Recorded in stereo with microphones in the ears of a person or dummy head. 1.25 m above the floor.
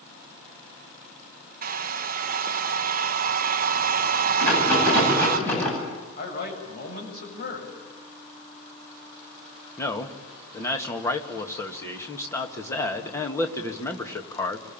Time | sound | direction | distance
1.6 | a hair dryer | 45° right (ahead or behind) | 0.5 m
4.4 | a rattle | 10° left (ahead or behind) | 9.5 m
6.2 | a man speaking | 50° left (ahead or behind) | 8 m
9.8 | a man speaking | 15° left (ahead or behind) | 2 m